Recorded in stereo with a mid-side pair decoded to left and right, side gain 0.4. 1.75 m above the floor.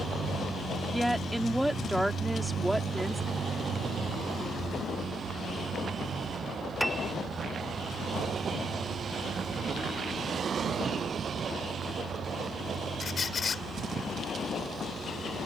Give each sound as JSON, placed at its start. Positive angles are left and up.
{"t": 0.9, "sound": "a woman speaking", "azimuth_deg": -5}
{"t": 6.8, "sound": "a piano", "azimuth_deg": -5}
{"t": 13.0, "sound": "a squeak", "azimuth_deg": 45}